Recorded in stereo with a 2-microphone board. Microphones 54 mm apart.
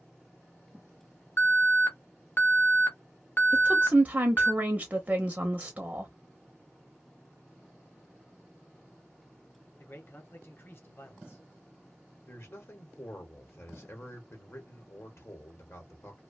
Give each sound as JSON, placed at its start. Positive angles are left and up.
{"t": 1.4, "sound": "an alarm", "side_deg": 35, "distance_m": 0.6}
{"t": 3.5, "sound": "a woman speaking", "side_deg": -25, "distance_m": 0.6}
{"t": 9.8, "sound": "a man speaking", "side_deg": 45, "distance_m": 1.0}
{"t": 12.3, "sound": "a man speaking", "side_deg": 45, "distance_m": 0.8}